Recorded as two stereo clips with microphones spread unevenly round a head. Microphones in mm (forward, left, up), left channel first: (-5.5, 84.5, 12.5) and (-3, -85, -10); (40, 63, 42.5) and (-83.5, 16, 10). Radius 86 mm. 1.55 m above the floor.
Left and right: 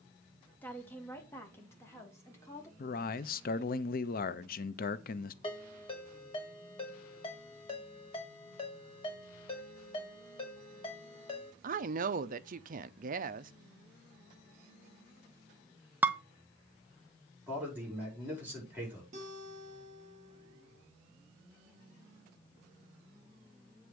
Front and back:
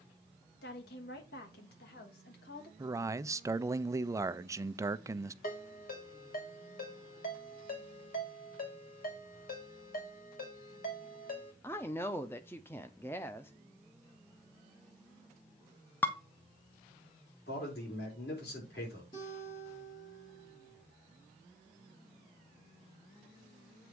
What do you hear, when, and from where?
0.6 s a woman speaking: 10° left, 1.2 m; by 2.7 s 15° left, 2.5 m
2.8 s a man speaking: 130° left, 0.6 m
5.4 s a ringtone: 30° left, 3 m
11.6 s a woman speaking: 45° right, 0.5 m
16.0 s dishes clattering: 5° right, 0.5 m
17.5 s a man speaking: 10° right, 5 m
19.1 s a guitar: 40° right, 3 m